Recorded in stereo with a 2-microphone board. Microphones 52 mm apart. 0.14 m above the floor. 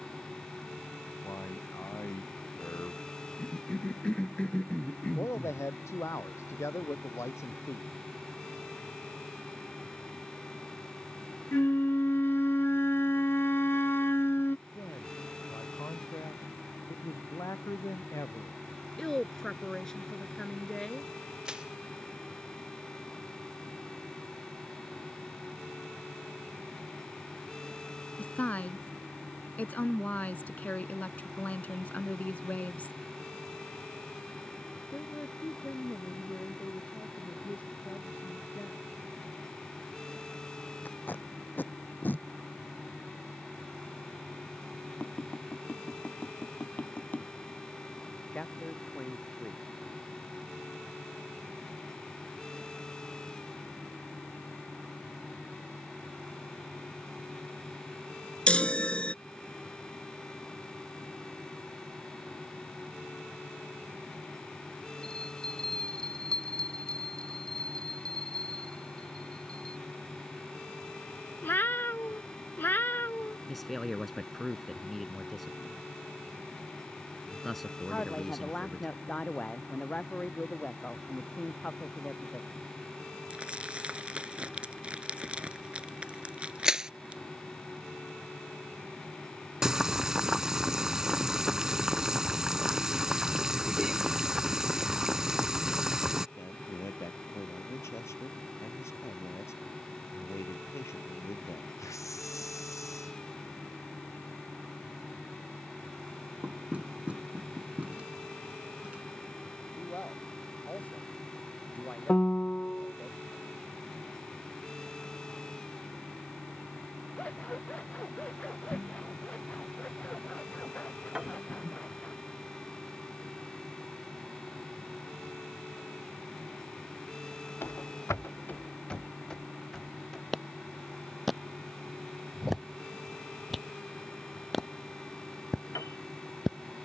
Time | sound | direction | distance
1.2 | a man speaking | 55° left (ahead or behind) | ?
3.4 | a cough | 20° left (ahead or behind) | ?
5.2 | a man speaking | 65° left (ahead or behind) | ?
11.5 | a flute | 50° left (ahead or behind) | ?
14.7 | a man speaking | 80° left | ?
19.0 | a woman speaking | 10° left (ahead or behind) | ?
21.4 | crushing | 20° right (ahead or behind) | ?
28.2 | a woman speaking | 30° left (ahead or behind) | ?
34.9 | a woman speaking | 40° left (ahead or behind) | ?
40.9 | tape being pulled | 35° left (ahead or behind) | ?
45.0 | tapping | 35° left (ahead or behind) | ?
48.3 | a man speaking | 25° left (ahead or behind) | ?
58.5 | a chime | 20° left (ahead or behind) | ?
65.0 | a bell | 15° left (ahead or behind) | ?
71.4 | a cat meowing | 45° left (ahead or behind) | ?
73.5 | a man speaking | 5° left (ahead or behind) | ?
77.9 | a woman speaking | 25° left (ahead or behind) | ?
83.3 | crumpling | 25° right (ahead or behind) | ?
86.7 | crushing | 10° right (ahead or behind) | ?
89.6 | boiling | 15° right (ahead or behind) | ?
96.4 | a man speaking | 65° left (ahead or behind) | ?
101.8 | a hiss | 85° left | ?
106.4 | knocking | 30° right (ahead or behind) | ?
109.8 | a man speaking | 35° left (ahead or behind) | ?
112.1 | a piano | 30° left (ahead or behind) | ?
117.2 | scissors | 25° left (ahead or behind) | ?
121.2 | a piano | 20° right (ahead or behind) | ?
127.6 | running footsteps | 50° left (ahead or behind) | ?
130.3 | a clap | centre (ahead or behind) | ?
135.8 | a piano | 80° left | ?